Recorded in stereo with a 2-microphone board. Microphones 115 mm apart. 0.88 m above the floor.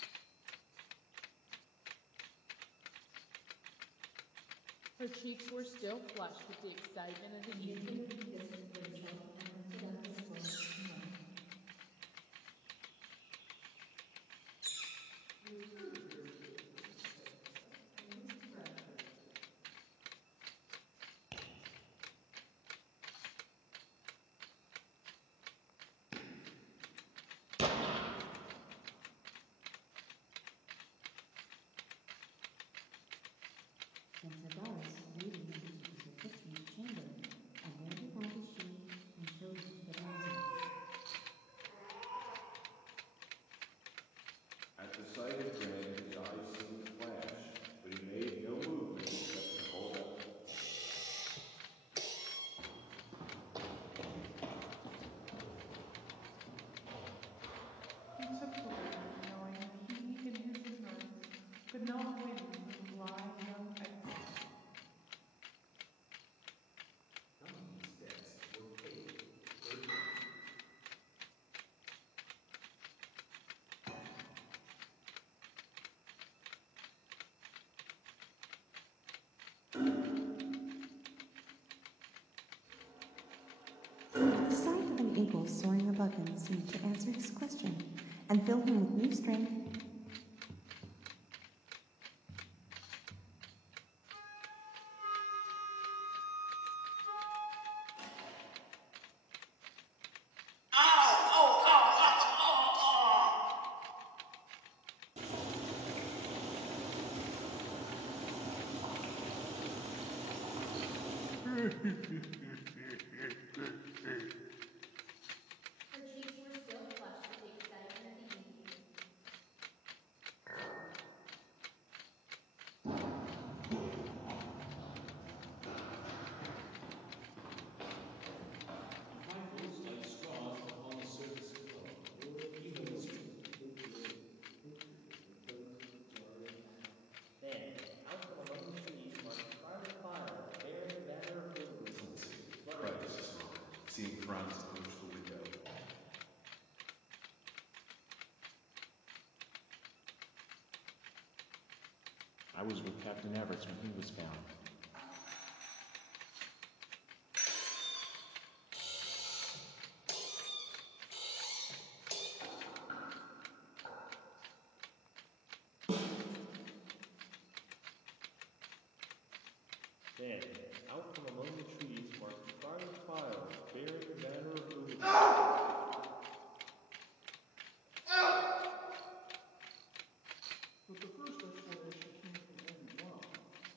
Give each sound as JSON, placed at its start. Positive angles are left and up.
{"t": 5.0, "sound": "a woman speaking", "side_deg": 35, "distance_m": 0.6}
{"t": 7.5, "sound": "a woman speaking", "side_deg": -75, "distance_m": 2.5}
{"t": 10.4, "sound": "a bird", "side_deg": 25, "distance_m": 1.2}
{"t": 15.4, "sound": "a woman speaking", "side_deg": -5, "distance_m": 5.0}
{"t": 21.3, "sound": "tapping", "side_deg": 0, "distance_m": 1.7}
{"t": 27.6, "sound": "an explosion", "side_deg": -60, "distance_m": 1.0}
{"t": 34.2, "sound": "a woman speaking", "side_deg": -25, "distance_m": 0.9}
{"t": 39.9, "sound": "a cat meowing", "side_deg": -10, "distance_m": 3.5}
{"t": 44.8, "sound": "a man speaking", "side_deg": 25, "distance_m": 1.4}
{"t": 49.1, "sound": "a squeak", "side_deg": -30, "distance_m": 1.3}
{"t": 52.6, "sound": "footsteps", "side_deg": -45, "distance_m": 3.0}
{"t": 58.2, "sound": "a woman speaking", "side_deg": 15, "distance_m": 1.8}
{"t": 64.0, "sound": "a thud", "side_deg": 40, "distance_m": 5.0}
{"t": 67.4, "sound": "a man speaking", "side_deg": 30, "distance_m": 3.0}
{"t": 69.9, "sound": "a piano", "side_deg": 50, "distance_m": 3.0}
{"t": 73.9, "sound": "a thud", "side_deg": -75, "distance_m": 2.0}
{"t": 79.7, "sound": "hammering", "side_deg": -25, "distance_m": 1.7}
{"t": 84.5, "sound": "a woman speaking", "side_deg": -30, "distance_m": 0.6}
{"t": 89.7, "sound": "footsteps", "side_deg": -5, "distance_m": 1.0}
{"t": 94.1, "sound": "a flute", "side_deg": -70, "distance_m": 0.9}
{"t": 98.0, "sound": "a drawer", "side_deg": -15, "distance_m": 4.0}
{"t": 100.7, "sound": "a shout", "side_deg": -45, "distance_m": 1.3}
{"t": 105.2, "sound": "boiling", "side_deg": -75, "distance_m": 1.6}
{"t": 111.4, "sound": "laughter", "side_deg": 20, "distance_m": 0.5}
{"t": 115.9, "sound": "a woman speaking", "side_deg": 5, "distance_m": 3.0}
{"t": 120.5, "sound": "a clink", "side_deg": 15, "distance_m": 1.7}
{"t": 122.8, "sound": "running footsteps", "side_deg": -55, "distance_m": 1.6}
{"t": 126.8, "sound": "footsteps", "side_deg": 0, "distance_m": 2.5}
{"t": 129.3, "sound": "a man speaking", "side_deg": -75, "distance_m": 2.5}
{"t": 132.1, "sound": "a man speaking", "side_deg": 75, "distance_m": 3.0}
{"t": 137.4, "sound": "a man speaking", "side_deg": -60, "distance_m": 1.7}
{"t": 141.9, "sound": "a man speaking", "side_deg": 15, "distance_m": 1.5}
{"t": 145.6, "sound": "a microwave", "side_deg": 15, "distance_m": 3.0}
{"t": 152.5, "sound": "a man speaking", "side_deg": 55, "distance_m": 0.7}
{"t": 154.9, "sound": "a doorbell", "side_deg": -10, "distance_m": 4.5}
{"t": 157.5, "sound": "a squeak", "side_deg": 55, "distance_m": 1.2}
{"t": 162.4, "sound": "knocking", "side_deg": 70, "distance_m": 5.0}
{"t": 165.9, "sound": "a snare drum", "side_deg": -75, "distance_m": 1.9}
{"t": 170.2, "sound": "a man speaking", "side_deg": -75, "distance_m": 1.0}
{"t": 175.0, "sound": "a shout", "side_deg": -15, "distance_m": 2.0}
{"t": 180.9, "sound": "a woman speaking", "side_deg": 50, "distance_m": 1.1}